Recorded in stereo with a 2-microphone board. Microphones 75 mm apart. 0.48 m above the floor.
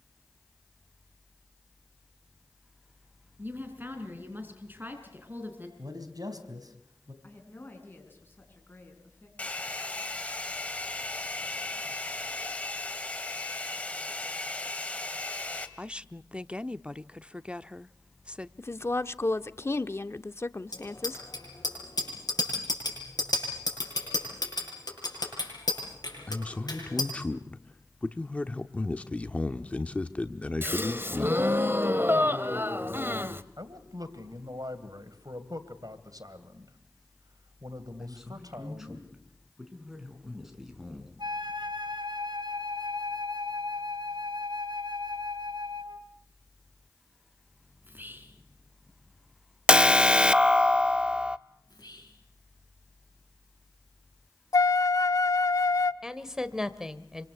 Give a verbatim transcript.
You have found her. You must contrive to get hold of the... What is justice? What... I had no idea this was such a grave offense. I shouldn't think anybody could forget her, said... It's as logical as it can be under the circumstances. I'm sorry to intrude, but you heard how earnestly Holmes insisted that I shouldn't... I went looking in the library for a book about this island. One of the most fertile... Intrude, but you heard how earnestly Holmes... Annie said nothing, and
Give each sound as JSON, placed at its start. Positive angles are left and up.
{"t": 3.4, "sound": "a woman speaking", "side_deg": -25, "distance_m": 4.5}
{"t": 5.8, "sound": "a man speaking", "side_deg": -60, "distance_m": 4.5}
{"t": 7.2, "sound": "a woman speaking", "side_deg": 30, "distance_m": 6.0}
{"t": 9.4, "sound": "a hair dryer", "side_deg": 20, "distance_m": 1.8}
{"t": 15.8, "sound": "a woman speaking", "side_deg": -15, "distance_m": 0.7}
{"t": 18.6, "sound": "a woman speaking", "side_deg": 35, "distance_m": 0.8}
{"t": 20.7, "sound": "a bicycle bell", "side_deg": 60, "distance_m": 8.0}
{"t": 26.3, "sound": "a man speaking", "side_deg": 15, "distance_m": 1.1}
{"t": 30.6, "sound": "a gasp", "side_deg": -30, "distance_m": 1.0}
{"t": 33.6, "sound": "a man speaking", "side_deg": -60, "distance_m": 2.5}
{"t": 38.0, "sound": "a man speaking", "side_deg": -5, "distance_m": 6.0}
{"t": 41.2, "sound": "a flute", "side_deg": -85, "distance_m": 2.0}
{"t": 47.8, "sound": "whispering", "side_deg": -30, "distance_m": 4.5}
{"t": 49.7, "sound": "an alarm", "side_deg": -15, "distance_m": 0.6}
{"t": 51.7, "sound": "whispering", "side_deg": 70, "distance_m": 6.0}
{"t": 54.5, "sound": "a flute", "side_deg": 50, "distance_m": 0.6}
{"t": 56.0, "sound": "a woman speaking", "side_deg": -10, "distance_m": 1.5}